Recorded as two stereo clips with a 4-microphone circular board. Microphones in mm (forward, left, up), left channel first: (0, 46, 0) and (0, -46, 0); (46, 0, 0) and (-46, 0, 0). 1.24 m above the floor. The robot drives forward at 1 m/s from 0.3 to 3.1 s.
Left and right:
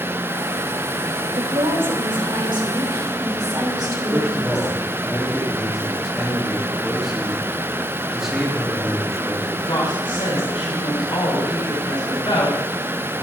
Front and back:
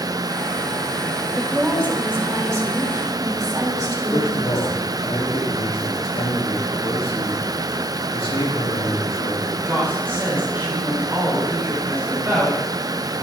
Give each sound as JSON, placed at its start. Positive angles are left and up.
{"t": 1.4, "sound": "a woman speaking", "azimuth_deg": -90, "distance_m": 2.0}
{"t": 4.1, "sound": "a man speaking", "azimuth_deg": -5, "distance_m": 2.5}
{"t": 9.7, "sound": "a woman speaking", "azimuth_deg": 115, "distance_m": 4.5}